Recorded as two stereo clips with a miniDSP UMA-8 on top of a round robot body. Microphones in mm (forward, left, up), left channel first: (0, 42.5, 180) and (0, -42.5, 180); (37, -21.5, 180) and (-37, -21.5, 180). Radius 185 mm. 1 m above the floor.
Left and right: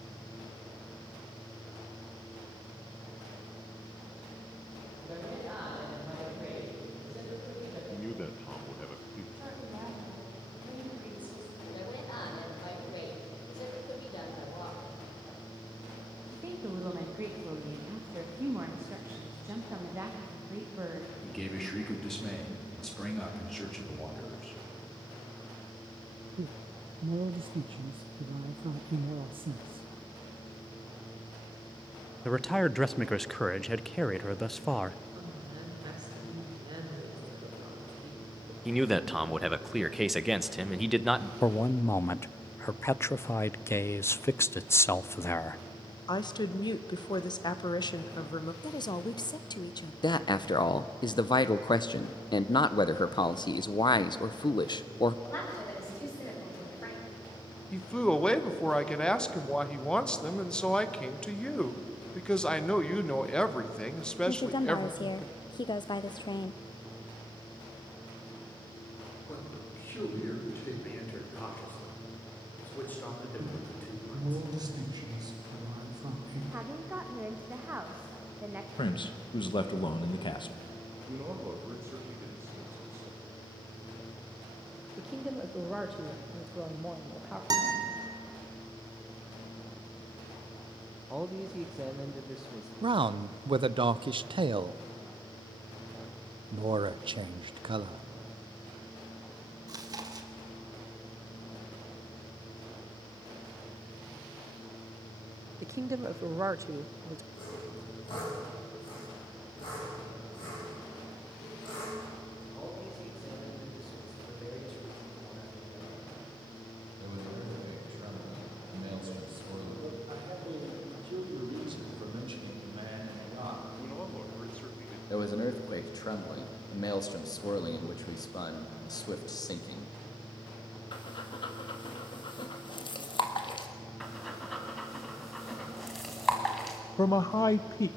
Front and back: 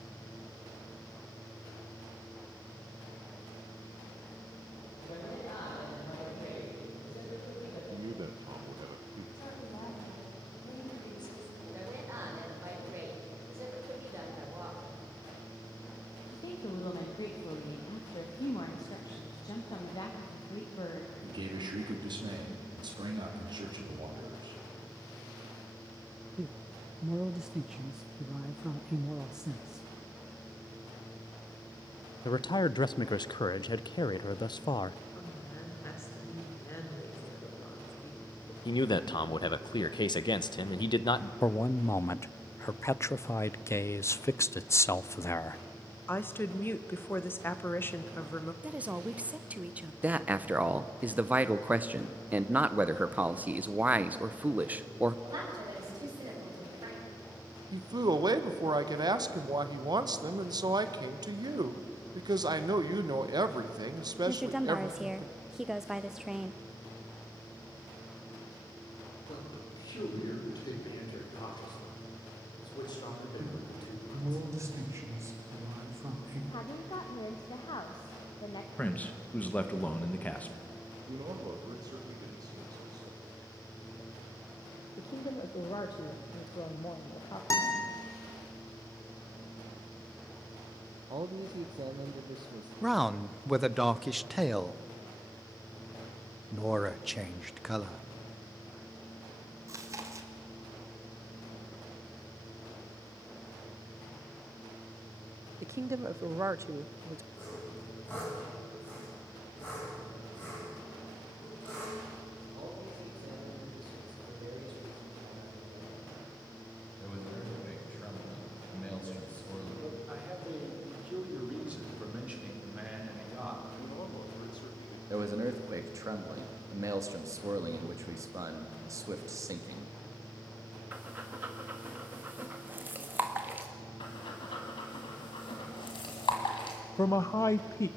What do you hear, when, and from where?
5.0 s a woman speaking: 10° right, 6 m
7.9 s a man speaking: 165° left, 0.9 m
9.3 s a woman speaking: 20° right, 9.5 m
11.6 s a woman speaking: 125° left, 5.5 m
16.3 s a woman speaking: 30° right, 1.8 m
21.2 s a man speaking: 175° left, 3 m
26.4 s a man speaking: 95° right, 0.5 m
32.2 s a man speaking: 5° left, 0.6 m
35.1 s a woman speaking: 55° right, 4 m
38.6 s a man speaking: straight ahead, 0.9 m
41.4 s a man speaking: 40° left, 0.6 m
46.1 s a woman speaking: 60° left, 1.1 m
48.6 s a woman speaking: 110° left, 1.1 m
50.0 s a man speaking: 115° left, 0.8 m
55.2 s a woman speaking: 145° left, 7 m
57.7 s a man speaking: 170° left, 1.5 m
64.3 s a woman speaking: 100° left, 0.7 m
69.3 s a man speaking: 25° left, 5 m
70.8 s a man speaking: 20° left, 4.5 m
73.4 s a man speaking: 130° right, 3.5 m
76.5 s a woman speaking: 20° right, 1.3 m
78.8 s a man speaking: 70° left, 1.4 m
81.1 s a man speaking: 150° right, 2 m
85.0 s a woman speaking: 5° right, 1.4 m
87.5 s a guitar: 50° right, 3 m
91.1 s a man speaking: 175° right, 0.9 m
92.8 s a man speaking: 90° right, 0.6 m
99.7 s chewing: 135° right, 1.8 m
105.6 s a woman speaking: 135° right, 0.7 m
107.3 s sawing: 65° left, 9.5 m
112.5 s a man speaking: 160° left, 4.5 m
117.0 s a man speaking: 70° right, 7.5 m
119.8 s a man speaking: 105° right, 4 m
123.8 s a man speaking: 15° left, 2 m
125.1 s a man speaking: 135° left, 1.5 m
130.9 s breathing: 115° left, 1.8 m
134.0 s breathing: straight ahead, 1.6 m
137.0 s a man speaking: 45° left, 0.5 m